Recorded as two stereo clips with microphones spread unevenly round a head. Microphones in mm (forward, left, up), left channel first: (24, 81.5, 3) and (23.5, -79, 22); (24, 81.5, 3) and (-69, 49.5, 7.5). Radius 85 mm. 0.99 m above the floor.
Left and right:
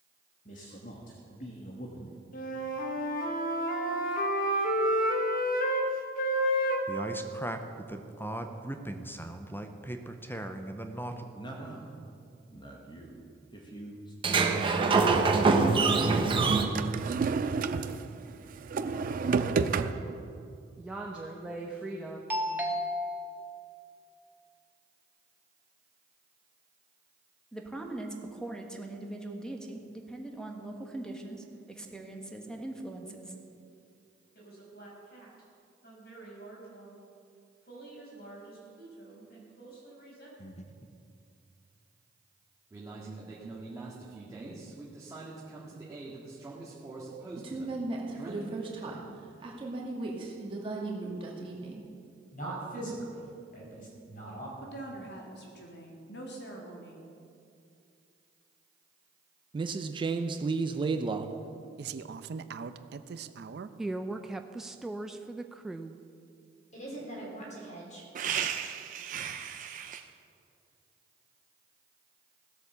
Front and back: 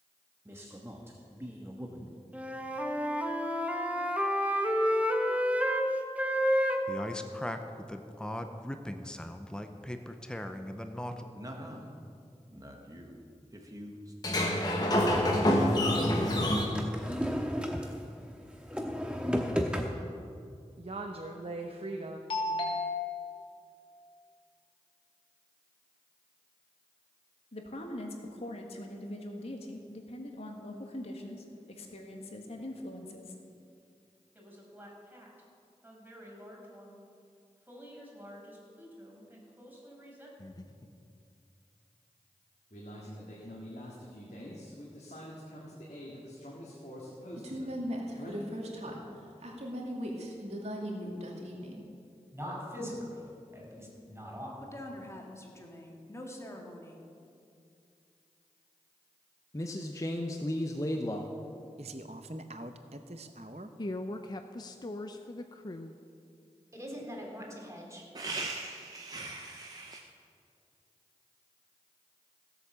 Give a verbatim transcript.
Miss Grammont, being a woman. The ice cracked with an odd ripping sound like paper tearing, and the knot... No, not you. If you... Yonder lay freedom. The prominence accorded to an individual deity depended on local conditions, experiences, and influences. It was a black cat, a very large one, fully as large as Pluto and closely resembling. Realizing that they can only last a few days, we've decided to come to the aid of the strongest force opposed to them. The two men met for the first time after many weeks in the dining room that evening. Not physically, at least not often. Put down your hat, Mister Germain. No ceremony. Missus James Lees Laidlaw. Is he often out at this hour? Here were kept the stores for the crew. It isn't that I want to hedge.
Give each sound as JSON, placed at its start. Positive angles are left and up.
{"t": 0.5, "sound": "a man speaking", "azimuth_deg": 135, "distance_m": 1.4}
{"t": 2.3, "sound": "a flute", "azimuth_deg": 120, "distance_m": 1.3}
{"t": 6.9, "sound": "a man speaking", "azimuth_deg": 75, "distance_m": 0.7}
{"t": 11.3, "sound": "a man speaking", "azimuth_deg": 145, "distance_m": 1.6}
{"t": 14.2, "sound": "a sliding door", "azimuth_deg": -30, "distance_m": 1.3}
{"t": 16.8, "sound": "a drawer", "azimuth_deg": -80, "distance_m": 0.6}
{"t": 20.8, "sound": "a woman speaking", "azimuth_deg": 180, "distance_m": 0.9}
{"t": 22.3, "sound": "a doorbell", "azimuth_deg": -10, "distance_m": 1.6}
{"t": 27.5, "sound": "a woman speaking", "azimuth_deg": 5, "distance_m": 1.6}
{"t": 34.4, "sound": "a woman speaking", "azimuth_deg": 130, "distance_m": 5.0}
{"t": 40.4, "sound": "breathing", "azimuth_deg": 55, "distance_m": 1.0}
{"t": 42.7, "sound": "a man speaking", "azimuth_deg": -20, "distance_m": 1.8}
{"t": 47.4, "sound": "a woman speaking", "azimuth_deg": -155, "distance_m": 2.5}
{"t": 52.3, "sound": "a man speaking", "azimuth_deg": 135, "distance_m": 6.0}
{"t": 54.6, "sound": "a woman speaking", "azimuth_deg": 80, "distance_m": 2.0}
{"t": 59.5, "sound": "a man speaking", "azimuth_deg": -30, "distance_m": 0.7}
{"t": 61.8, "sound": "a man speaking", "azimuth_deg": -120, "distance_m": 0.7}
{"t": 63.8, "sound": "a woman speaking", "azimuth_deg": 5, "distance_m": 0.5}
{"t": 66.7, "sound": "a woman speaking", "azimuth_deg": 140, "distance_m": 4.0}
{"t": 68.2, "sound": "laughter", "azimuth_deg": -115, "distance_m": 0.6}